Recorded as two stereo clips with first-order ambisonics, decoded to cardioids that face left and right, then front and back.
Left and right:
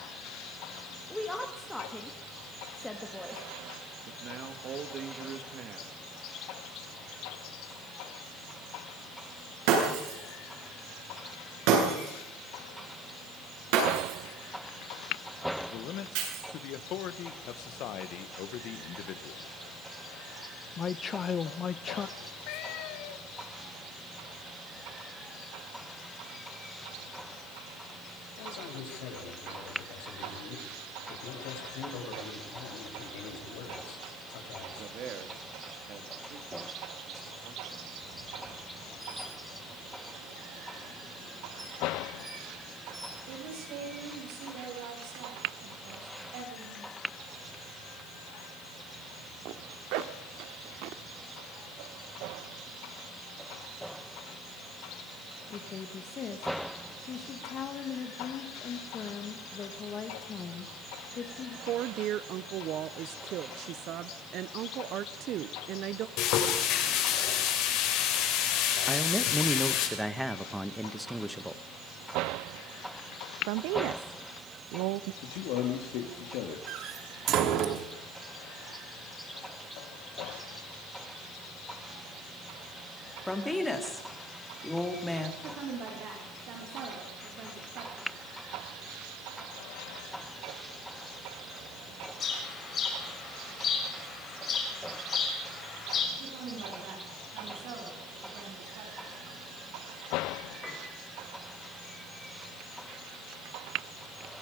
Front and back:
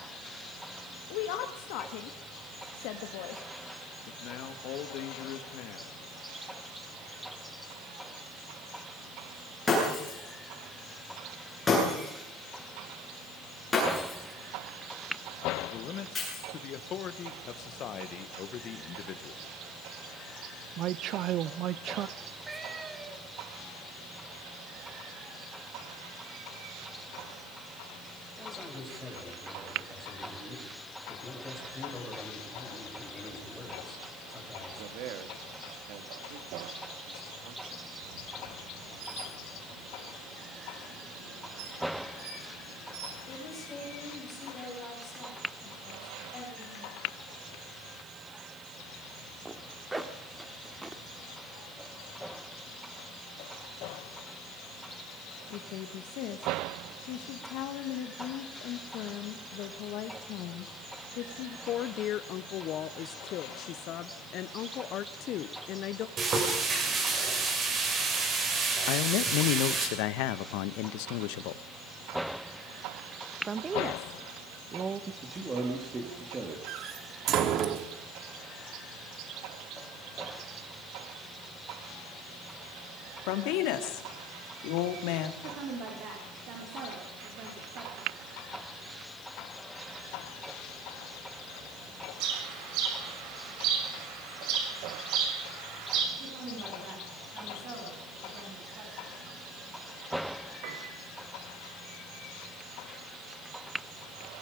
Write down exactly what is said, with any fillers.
We aren't starting, said the voice. But now all danger is past. The limits to the authority of society over the individual. My child, my child. As I was saying, it not just feel over in its words, sometimes the air has in this story, you see their lives everything. If they persist, she should tell them in a brief and firm, though polite tone, that she... Poor dear Uncle Walt is killed, she sobbed, and Uncle Art too, and I don't... I omit many notes that I have upon indistinguishable. From Venus. Well, the two elements fit each other. From Venus. The old man. Coming by that. Down the cellar.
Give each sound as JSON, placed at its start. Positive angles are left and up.
{"t": 1.1, "sound": "a woman speaking", "azimuth_deg": 5, "distance_m": 1.6}
{"t": 4.1, "sound": "a man speaking", "azimuth_deg": -35, "distance_m": 1.6}
{"t": 9.7, "sound": "breaking glass", "azimuth_deg": -75, "distance_m": 9.5}
{"t": 15.7, "sound": "a man speaking", "azimuth_deg": 50, "distance_m": 1.5}
{"t": 20.8, "sound": "a man speaking", "azimuth_deg": 145, "distance_m": 0.6}
{"t": 22.2, "sound": "a cat meowing", "azimuth_deg": 105, "distance_m": 1.9}
{"t": 28.4, "sound": "a man speaking", "azimuth_deg": 85, "distance_m": 7.5}
{"t": 34.8, "sound": "a man speaking", "azimuth_deg": -145, "distance_m": 2.5}
{"t": 38.0, "sound": "a squeak", "azimuth_deg": -175, "distance_m": 8.5}
{"t": 43.3, "sound": "a woman speaking", "azimuth_deg": -65, "distance_m": 8.5}
{"t": 49.5, "sound": "a zipper", "azimuth_deg": -95, "distance_m": 1.5}
{"t": 55.5, "sound": "a woman speaking", "azimuth_deg": 30, "distance_m": 1.9}
{"t": 61.7, "sound": "a woman speaking", "azimuth_deg": -45, "distance_m": 0.7}
{"t": 66.2, "sound": "frying", "azimuth_deg": 115, "distance_m": 6.5}
{"t": 68.9, "sound": "a man speaking", "azimuth_deg": 0, "distance_m": 1.1}
{"t": 73.5, "sound": "a woman speaking", "azimuth_deg": -105, "distance_m": 0.6}
{"t": 75.2, "sound": "a man speaking", "azimuth_deg": 105, "distance_m": 2.5}
{"t": 76.7, "sound": "a door slam", "azimuth_deg": -135, "distance_m": 1.9}
{"t": 83.3, "sound": "a woman speaking", "azimuth_deg": 5, "distance_m": 2.5}
{"t": 85.4, "sound": "a woman speaking", "azimuth_deg": -135, "distance_m": 4.5}
{"t": 92.2, "sound": "a bird", "azimuth_deg": 155, "distance_m": 7.0}
{"t": 96.2, "sound": "a woman speaking", "azimuth_deg": -125, "distance_m": 9.5}
{"t": 100.6, "sound": "a piano", "azimuth_deg": 170, "distance_m": 6.0}